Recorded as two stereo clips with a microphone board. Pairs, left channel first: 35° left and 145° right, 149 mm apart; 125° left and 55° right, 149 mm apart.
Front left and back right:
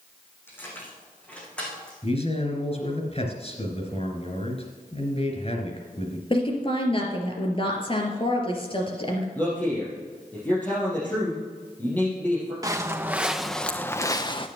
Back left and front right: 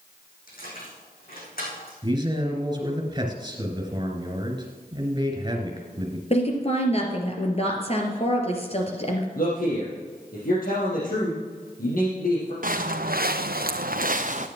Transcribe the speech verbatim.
These animals were the pests of the farmyard and made havoc with the... But he could find nothing that would not sound horribly stilted to anyone. Look here, if you're telling the truth, you need to be...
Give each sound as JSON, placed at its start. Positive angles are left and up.
{"t": 0.5, "sound": "keys jangling", "azimuth_deg": 110, "distance_m": 5.0}
{"t": 2.0, "sound": "a man speaking", "azimuth_deg": 0, "distance_m": 3.0}
{"t": 6.3, "sound": "a woman speaking", "azimuth_deg": 85, "distance_m": 3.0}
{"t": 9.3, "sound": "a man speaking", "azimuth_deg": 115, "distance_m": 4.5}
{"t": 12.6, "sound": "footsteps", "azimuth_deg": -80, "distance_m": 1.2}